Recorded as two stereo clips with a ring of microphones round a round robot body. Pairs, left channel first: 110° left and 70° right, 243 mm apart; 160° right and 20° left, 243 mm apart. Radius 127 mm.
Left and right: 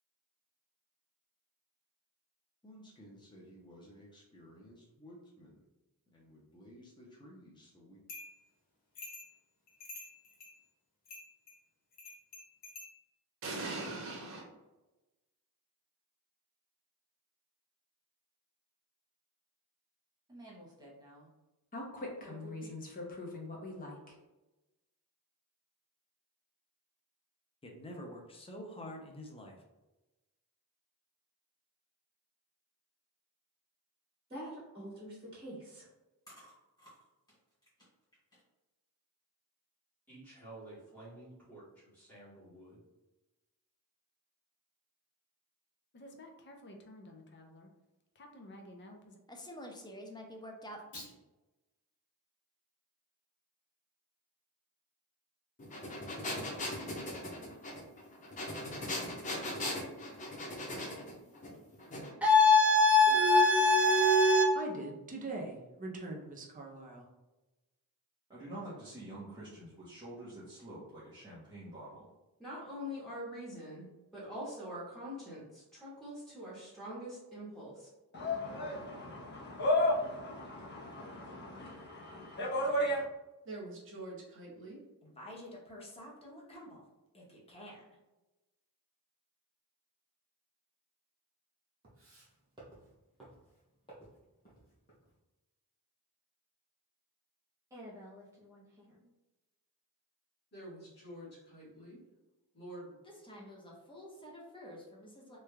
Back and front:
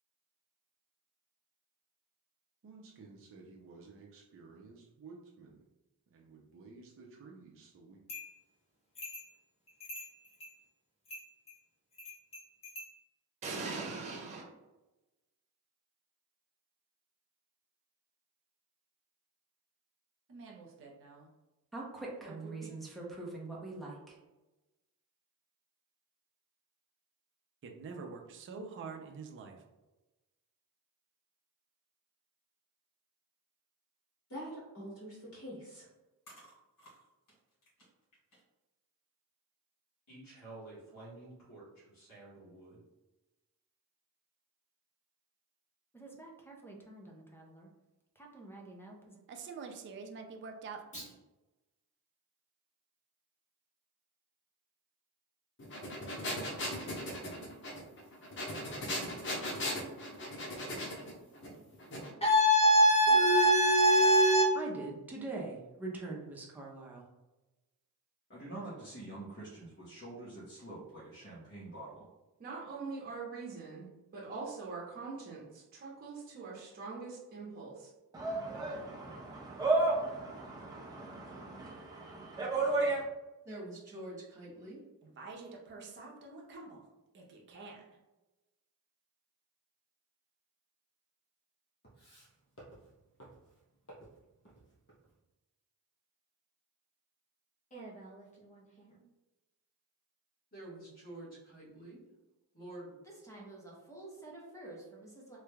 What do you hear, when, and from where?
2.6 s a man speaking: 45° left, 0.6 m
8.1 s a bell: 150° left, 0.6 m
13.4 s an explosion: 40° right, 0.9 m
20.3 s a woman speaking: 5° left, 1.0 m
21.7 s a woman speaking: 115° left, 0.9 m
27.6 s a man speaking: 50° left, 0.6 m
34.3 s a woman speaking: 135° right, 1.8 m
36.3 s chewing: 170° right, 2.0 m
40.1 s a man speaking: 165° right, 1.9 m
45.9 s a woman speaking: 125° left, 0.6 m
49.3 s a woman speaking: 45° left, 0.5 m
50.9 s a clunk: 140° left, 1.8 m
55.6 s breathing: 170° left, 0.6 m
62.2 s a scream: 145° right, 0.7 m
64.5 s a woman speaking: 55° right, 0.7 m
68.3 s a man speaking: 135° right, 1.1 m
72.4 s a woman speaking: 25° left, 0.9 m
78.1 s a shout: 90° left, 0.9 m
83.5 s a woman speaking: 55° right, 1.3 m
85.0 s a woman speaking: 50° left, 0.9 m
91.8 s footsteps: 115° right, 1.4 m; by 95.2 s 155° left, 1.7 m
97.7 s a woman speaking: 135° right, 0.7 m
100.5 s a woman speaking: 155° left, 1.6 m
103.0 s a woman speaking: 145° left, 0.9 m